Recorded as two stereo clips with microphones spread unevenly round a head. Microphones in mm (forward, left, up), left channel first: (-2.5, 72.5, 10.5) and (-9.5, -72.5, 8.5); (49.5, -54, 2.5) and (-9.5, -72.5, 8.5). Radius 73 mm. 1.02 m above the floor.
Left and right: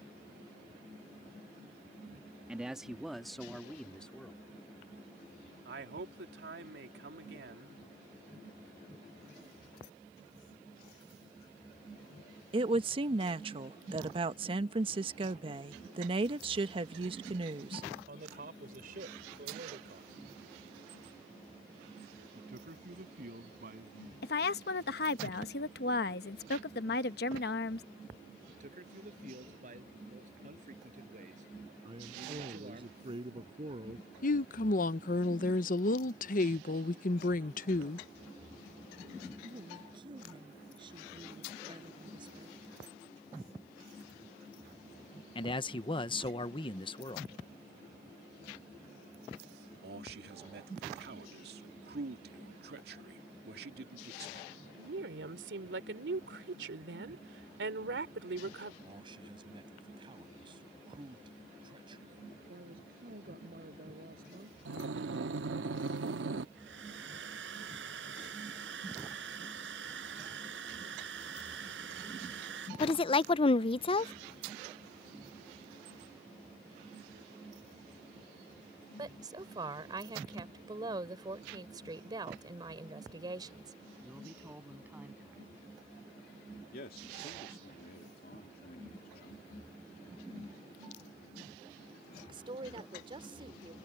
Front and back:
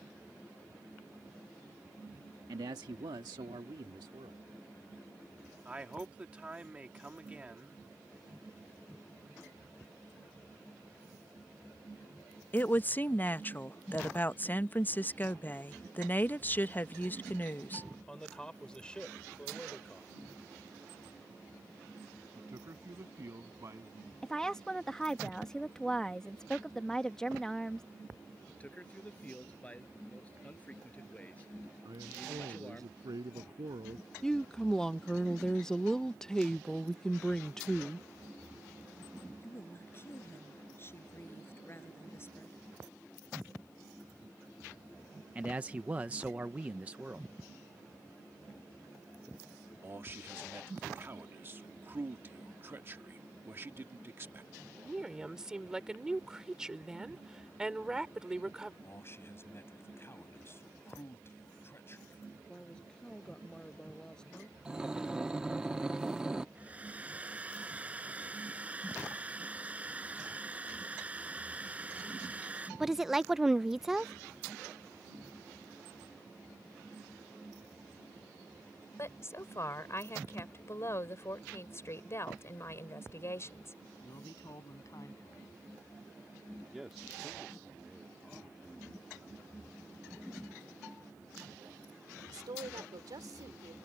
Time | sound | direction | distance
2.5 | a man speaking | 175° right | ?
5.7 | a man speaking | 95° right | ?
12.5 | a woman speaking | 40° right | ?
18.1 | a man speaking | 60° right | ?
22.4 | a man speaking | 125° right | ?
24.2 | a woman speaking | 100° left | ?
28.5 | a man speaking | 50° right | ?
31.9 | a man speaking | 150° right | ?
34.2 | a woman speaking | 95° left | ?
39.4 | a woman speaking | 30° right | ?
45.4 | a man speaking | 125° left | ?
49.8 | a man speaking | 110° right | ?
54.8 | a woman speaking | 85° right | ?
58.8 | a man speaking | 30° right | ?
62.5 | a woman speaking | 60° right | ?
64.7 | breathing | 90° right | ?
66.5 | a hair dryer | 95° right | ?
72.8 | a woman speaking | 105° left | ?
79.0 | a woman speaking | 30° right | ?
84.0 | a man speaking | 15° right | ?
86.7 | a man speaking | 110° left | ?
92.3 | a woman speaking | 150° right | ?